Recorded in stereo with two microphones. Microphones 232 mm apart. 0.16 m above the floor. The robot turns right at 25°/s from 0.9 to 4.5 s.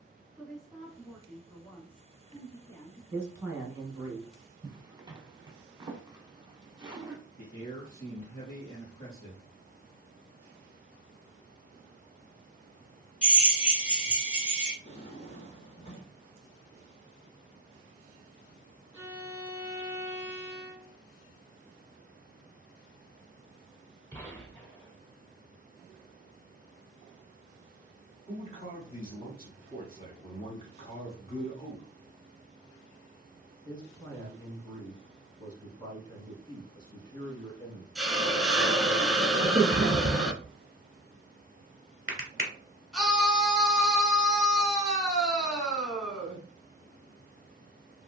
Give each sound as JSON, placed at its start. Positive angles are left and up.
{"t": 0.4, "sound": "a woman speaking", "side_deg": 0, "distance_m": 1.0}
{"t": 3.1, "sound": "a man speaking", "side_deg": -10, "distance_m": 1.0}
{"t": 4.6, "sound": "a zipper", "side_deg": -20, "distance_m": 0.7}
{"t": 7.4, "sound": "a man speaking", "side_deg": 20, "distance_m": 2.0}
{"t": 13.2, "sound": "a drill", "side_deg": -5, "distance_m": 1.0}
{"t": 14.8, "sound": "a drawer", "side_deg": 30, "distance_m": 1.0}
{"t": 18.9, "sound": "a violin", "side_deg": -10, "distance_m": 1.0}
{"t": 24.1, "sound": "a gunshot", "side_deg": 15, "distance_m": 1.2}
{"t": 28.3, "sound": "a man speaking", "side_deg": 25, "distance_m": 1.5}
{"t": 33.6, "sound": "a man speaking", "side_deg": 15, "distance_m": 1.2}
{"t": 38.0, "sound": "a hiss", "side_deg": 0, "distance_m": 0.6}
{"t": 39.3, "sound": "a crack", "side_deg": -35, "distance_m": 1.3}
{"t": 42.9, "sound": "a scream", "side_deg": 0, "distance_m": 1.1}